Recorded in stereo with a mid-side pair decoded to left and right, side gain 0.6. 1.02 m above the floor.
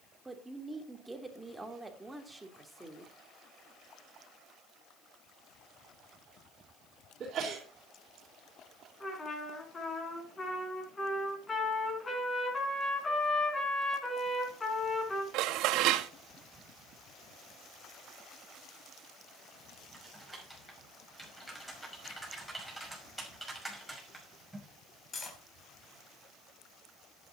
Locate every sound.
0.2 s a woman speaking: 15° right, 2.5 m
7.2 s a sneeze: 45° right, 3 m
9.0 s a trumpet: 20° left, 5 m
15.3 s dishes clattering: 70° right, 0.8 m
19.9 s typing on a keyboard: straight ahead, 5.5 m
25.1 s cutlery clinking: 30° left, 4 m